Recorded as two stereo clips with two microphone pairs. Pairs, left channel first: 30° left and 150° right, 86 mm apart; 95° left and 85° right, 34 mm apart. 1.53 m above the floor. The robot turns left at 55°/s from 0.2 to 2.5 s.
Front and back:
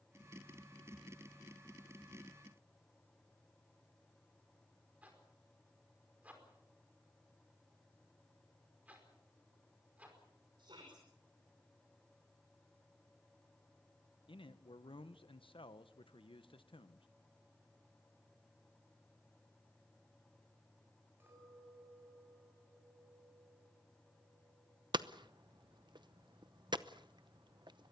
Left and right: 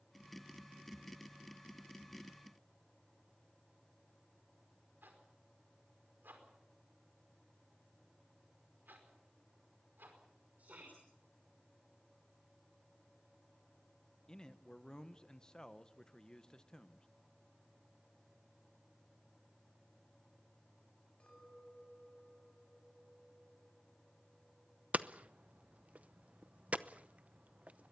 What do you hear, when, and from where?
5.0 s a zipper: 75° right, 5 m
10.6 s a shout: 125° right, 5 m
14.3 s a man speaking: 30° left, 1.2 m
21.2 s a clink: 150° left, 7 m
24.9 s hammering: 125° right, 0.8 m